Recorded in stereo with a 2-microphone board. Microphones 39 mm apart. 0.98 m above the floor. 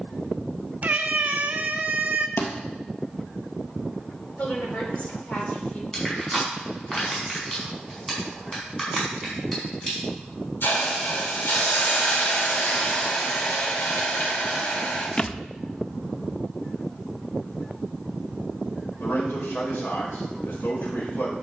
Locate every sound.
0.8 s a cat meowing: 50° right (ahead or behind), 0.7 m
2.4 s a thud: 55° left (ahead or behind), 2.5 m
4.4 s a woman speaking: 40° left (ahead or behind), 3.5 m
5.9 s crushing: 15° left (ahead or behind), 5.5 m
10.6 s a hiss: 70° left (ahead or behind), 4 m
15.2 s a thud: 25° left (ahead or behind), 0.5 m
19.0 s a man speaking: 65° left (ahead or behind), 4.5 m